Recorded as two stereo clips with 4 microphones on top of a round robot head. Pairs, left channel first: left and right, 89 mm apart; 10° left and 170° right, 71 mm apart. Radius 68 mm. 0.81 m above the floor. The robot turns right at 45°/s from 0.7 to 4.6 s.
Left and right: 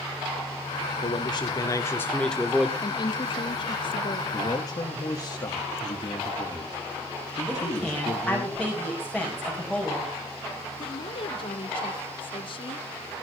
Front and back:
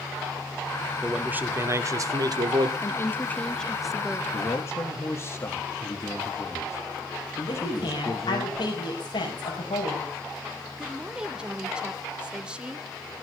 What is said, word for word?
The one dishes being anxious for me to avoid. An intricate exhibition. Walter was stopped and began to breathe. This weekend, I will pay the expense of the whole. Good morning, Johnny Chuck, said she.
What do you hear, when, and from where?
1.0 s a man speaking: 115° left, 2.5 m; by 2.7 s 170° right, 2.5 m
2.8 s a woman speaking: 55° left, 1.2 m; by 4.2 s 120° left, 1.2 m
4.3 s a man speaking: 45° left, 1.8 m; by 8.5 s 55° left, 1.8 m
7.5 s a woman speaking: 5° right, 5.5 m
10.8 s a woman speaking: 115° left, 2.0 m